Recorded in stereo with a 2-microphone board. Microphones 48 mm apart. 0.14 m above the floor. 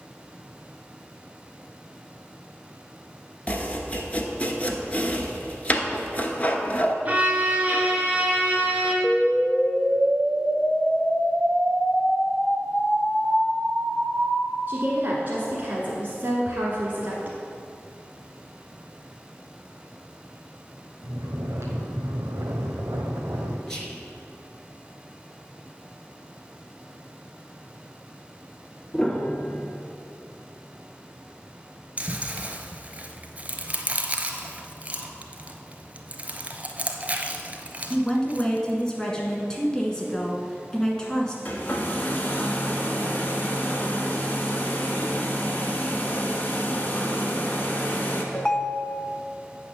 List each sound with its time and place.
3.5 s chopping: 30° left (ahead or behind), 1.0 m
7.0 s a violin: 25° right (ahead or behind), 1.5 m
9.0 s an explosion: 5° right (ahead or behind), 0.8 m
14.7 s a woman speaking: 40° right (ahead or behind), 1.3 m
21.0 s snoring: 80° right, 1.5 m
23.7 s whispering: 15° left (ahead or behind), 1.9 m
28.9 s a piano: 25° left (ahead or behind), 1.7 m
32.0 s chewing: 30° right (ahead or behind), 0.9 m
37.9 s a woman speaking: 15° left (ahead or behind), 1.4 m
41.5 s a hair dryer: 35° left (ahead or behind), 1.2 m
48.3 s a ringtone: 15° left (ahead or behind), 0.5 m